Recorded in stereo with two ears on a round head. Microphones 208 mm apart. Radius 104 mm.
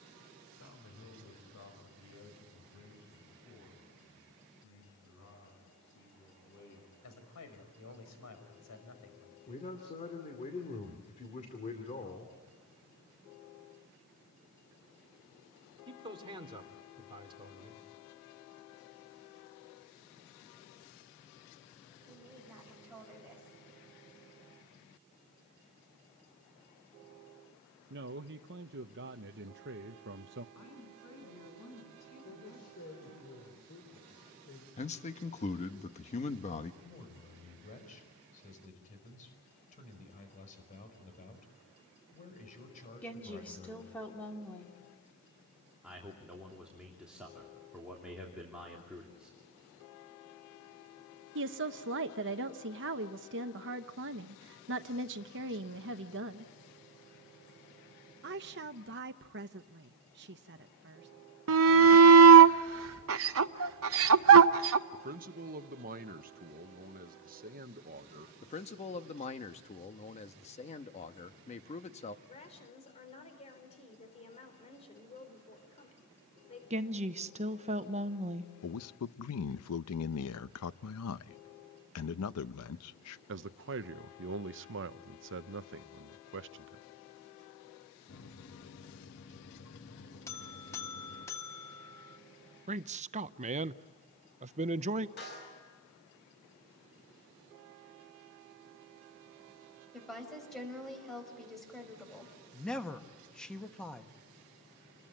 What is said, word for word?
Some maneuvers involve the edges of raised forward, using your arms to wave. As the pioneer, he only smiled and said nothing. Wait outside in the waiting room if you wish to wait at all. Keep those hands up, advised O'Neill. You need not have told her this. No, he claimed to have gotten it in trade from some... Hence they concluded that the human body... Poor money, wretch, says Lady Tippins, turning the eyeglass about and about. Where is your charge? Genji still felt lonely. I hope no one was made to suffer for what may have been my imprudence. He is so slight that I don't see how he will stand the hard climbing, not to mention carrying the heavy gun. I shall die presently, she said at first. The principle of the miner's tool, known as the sand auger. The principle of the miner's tool, known as the sand auger, may prove itself. Rations are not a guarantee that the amount mentioned will be forthcoming. They... Genji still felt lonely. A wisp of green floating in the air caught my eye, and another glance. As the Kwairyō, he only smiled and said nothing when they questioned him. Great Scott, man! I've been enjoying... Devices generally held to be discreditable. Never, she replied.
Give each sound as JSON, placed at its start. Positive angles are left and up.
{"t": 0.6, "sound": "a man speaking", "side_deg": 75, "distance_m": 4.0}
{"t": 7.0, "sound": "a man speaking", "side_deg": 75, "distance_m": 5.0}
{"t": 9.5, "sound": "a man speaking", "side_deg": 30, "distance_m": 2.5}
{"t": 15.9, "sound": "a man speaking", "side_deg": -20, "distance_m": 2.5}
{"t": 22.1, "sound": "a woman speaking", "side_deg": -10, "distance_m": 6.5}
{"t": 27.9, "sound": "a man speaking", "side_deg": -50, "distance_m": 0.7}
{"t": 30.6, "sound": "a woman speaking", "side_deg": 80, "distance_m": 8.5}
{"t": 32.2, "sound": "a man speaking", "side_deg": 55, "distance_m": 4.0}
{"t": 34.8, "sound": "a man speaking", "side_deg": 30, "distance_m": 1.2}
{"t": 36.8, "sound": "a man speaking", "side_deg": 35, "distance_m": 5.0}
{"t": 43.0, "sound": "a woman speaking", "side_deg": 5, "distance_m": 2.0}
{"t": 45.8, "sound": "a man speaking", "side_deg": -5, "distance_m": 3.0}
{"t": 51.4, "sound": "a woman speaking", "side_deg": -55, "distance_m": 1.0}
{"t": 58.2, "sound": "a woman speaking", "side_deg": -50, "distance_m": 0.7}
{"t": 61.5, "sound": "a shout", "side_deg": -65, "distance_m": 0.7}
{"t": 64.9, "sound": "a man speaking", "side_deg": -40, "distance_m": 1.0}
{"t": 68.4, "sound": "a man speaking", "side_deg": 30, "distance_m": 1.0}
{"t": 72.2, "sound": "a woman speaking", "side_deg": 30, "distance_m": 4.0}
{"t": 76.7, "sound": "a woman speaking", "side_deg": -30, "distance_m": 1.0}
{"t": 78.6, "sound": "a man speaking", "side_deg": 70, "distance_m": 0.7}
{"t": 83.3, "sound": "a man speaking", "side_deg": -55, "distance_m": 0.6}
{"t": 88.1, "sound": "a microwave", "side_deg": 50, "distance_m": 1.1}
{"t": 90.3, "sound": "a buzzer", "side_deg": 10, "distance_m": 0.7}
{"t": 92.7, "sound": "a man speaking", "side_deg": -30, "distance_m": 0.5}
{"t": 95.2, "sound": "a snare drum", "side_deg": 50, "distance_m": 9.5}
{"t": 99.9, "sound": "a woman speaking", "side_deg": 0, "distance_m": 5.0}
{"t": 102.5, "sound": "a man speaking", "side_deg": 5, "distance_m": 1.3}